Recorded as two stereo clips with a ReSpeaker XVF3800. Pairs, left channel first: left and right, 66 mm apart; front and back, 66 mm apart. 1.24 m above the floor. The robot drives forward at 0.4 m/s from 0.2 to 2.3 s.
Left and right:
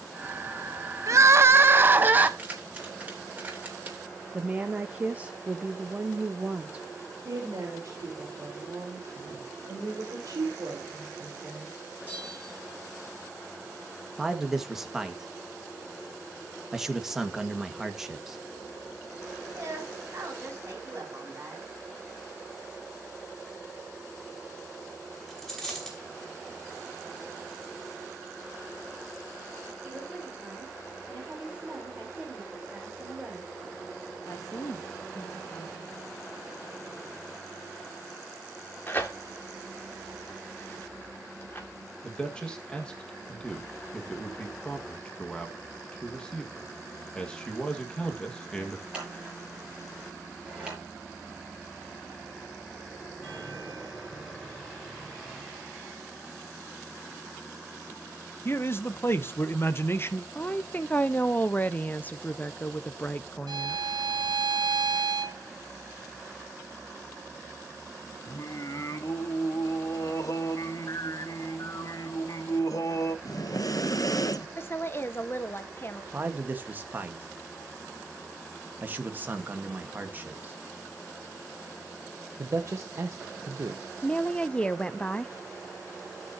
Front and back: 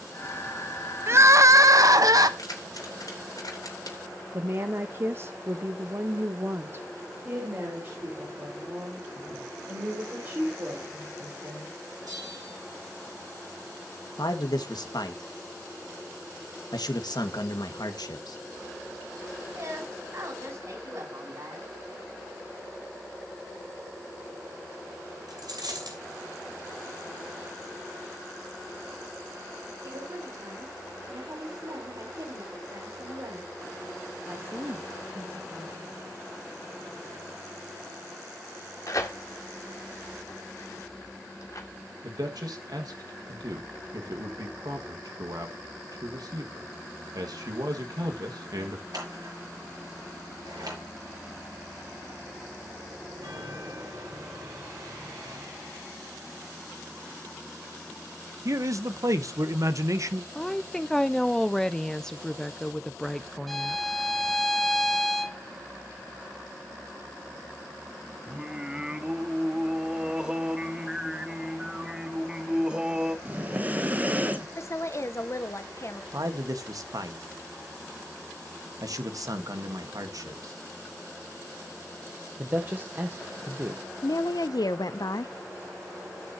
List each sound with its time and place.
1.1 s crying: 125° right, 0.5 m; by 2.3 s 155° right, 0.9 m
2.4 s keys jangling: 25° right, 3.5 m
4.3 s a woman speaking: 145° right, 0.7 m
7.2 s a woman speaking: 130° right, 4.5 m
12.1 s a bell: 155° right, 8 m
14.2 s a man speaking: 5° right, 1.6 m
19.5 s a woman speaking: 140° right, 7.5 m
25.3 s a dropped coin: straight behind, 5.5 m
29.8 s a woman speaking: 155° right, 4 m
34.3 s a woman speaking: 125° left, 2.0 m
38.9 s tearing paper: 35° left, 2 m
42.0 s a man speaking: 165° left, 1.6 m
48.9 s scissors: 165° right, 6.5 m
53.2 s a chime: 170° right, 5.5 m
58.5 s a man speaking: 145° left, 0.9 m
60.4 s a woman speaking: 70° left, 0.5 m
63.5 s a violin: 90° right, 0.7 m
68.3 s singing: 100° left, 1.0 m
73.2 s breathing: 115° left, 0.8 m
74.6 s a woman speaking: 40° left, 0.8 m
76.1 s a man speaking: 150° right, 1.4 m
82.4 s a man speaking: 125° right, 1.1 m
84.0 s a woman speaking: 15° left, 0.5 m